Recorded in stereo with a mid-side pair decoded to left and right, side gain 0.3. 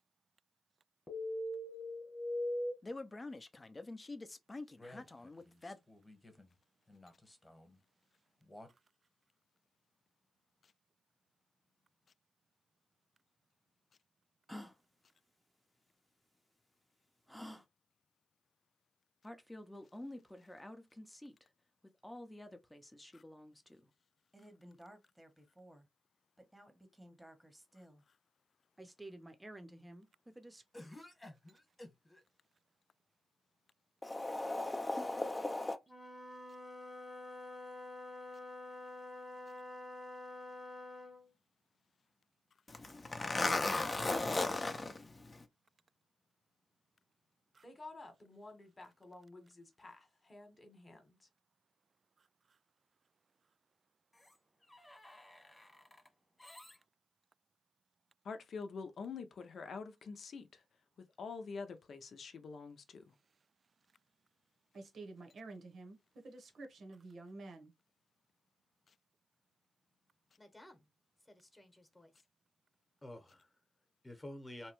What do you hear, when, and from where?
1.1 s an alarm: 15° left, 1.3 m
2.8 s a man speaking: 25° left, 0.6 m
4.8 s a man speaking: 15° left, 1.2 m
14.5 s a gasp: straight ahead, 0.7 m
19.2 s a woman speaking: 5° left, 0.6 m
24.3 s a woman speaking: 10° right, 1.0 m
28.8 s a woman speaking: 20° right, 0.7 m
30.7 s a cough: 15° left, 1.3 m
34.0 s boiling: 20° left, 0.5 m
35.9 s a flute: 10° left, 1.2 m
42.7 s a zipper: 30° left, 0.6 m
47.6 s a woman speaking: 30° left, 1.1 m
54.1 s a squeak: 15° left, 1.3 m
58.2 s a woman speaking: 65° left, 0.6 m
64.7 s a woman speaking: 70° right, 1.0 m
70.4 s a woman speaking: 15° left, 1.0 m
73.0 s a man speaking: 15° left, 1.0 m